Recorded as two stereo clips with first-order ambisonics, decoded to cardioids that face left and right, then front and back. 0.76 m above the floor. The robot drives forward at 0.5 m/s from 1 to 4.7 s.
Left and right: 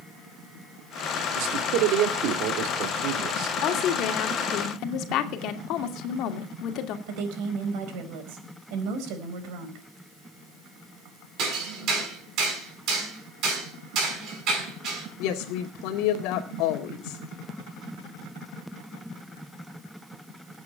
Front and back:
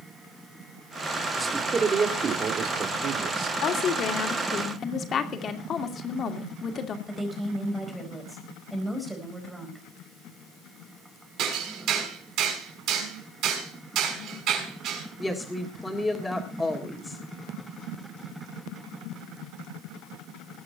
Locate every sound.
1.4 s a man speaking: 100° right, 2.0 m; by 3.5 s 130° right, 2.5 m
3.6 s a woman speaking: 45° left, 2.5 m; by 7.0 s 60° left, 2.5 m
7.1 s a woman speaking: 90° right, 4.5 m
11.4 s hammering: 135° right, 6.5 m
15.2 s a woman speaking: 85° left, 2.0 m